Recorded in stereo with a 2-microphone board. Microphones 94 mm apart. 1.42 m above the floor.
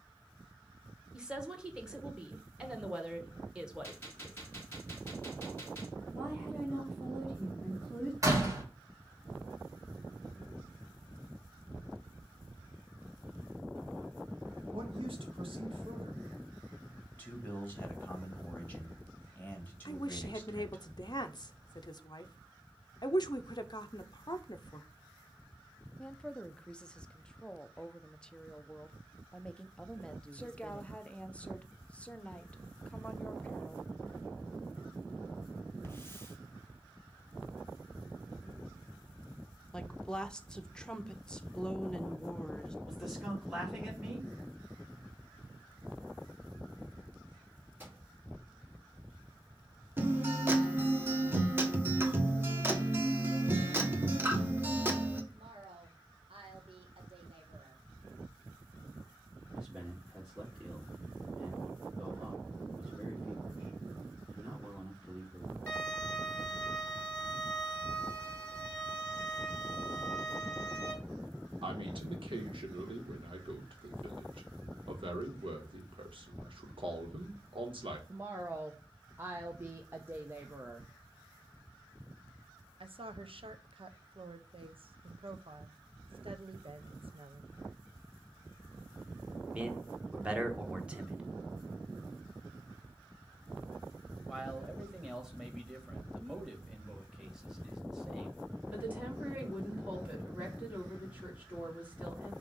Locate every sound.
1.1 s a woman speaking: 10° right (ahead or behind), 1.5 m
3.8 s a gunshot: 20° left (ahead or behind), 3 m
6.1 s a woman speaking: 15° right (ahead or behind), 3 m
8.2 s a door slam: 35° right (ahead or behind), 1.9 m
14.7 s a woman speaking: 70° right (ahead or behind), 2 m
17.2 s a man speaking: 20° left (ahead or behind), 2 m
19.9 s a woman speaking: 45° left (ahead or behind), 0.6 m
26.0 s a woman speaking: 10° left (ahead or behind), 0.6 m
30.3 s a woman speaking: 15° left (ahead or behind), 0.7 m
35.8 s a hiss: 25° left (ahead or behind), 3.5 m
39.7 s a woman speaking: 10° left (ahead or behind), 0.8 m
42.9 s a man speaking: 5° right (ahead or behind), 3 m
47.8 s a microwave: 20° right (ahead or behind), 2 m
50.0 s a guitar: 25° right (ahead or behind), 1.3 m
55.3 s a woman speaking: 80° right, 1.7 m
59.5 s a man speaking: 15° right (ahead or behind), 2.5 m
65.7 s a violin: 10° left (ahead or behind), 3.5 m
71.6 s a man speaking: 65° right (ahead or behind), 1.5 m
78.1 s a woman speaking: 25° right (ahead or behind), 0.7 m
82.8 s a woman speaking: 75° right (ahead or behind), 0.8 m
89.5 s a man speaking: 10° right (ahead or behind), 1.2 m
94.3 s a man speaking: 5° right (ahead or behind), 1.9 m
98.7 s a woman speaking: 15° right (ahead or behind), 3 m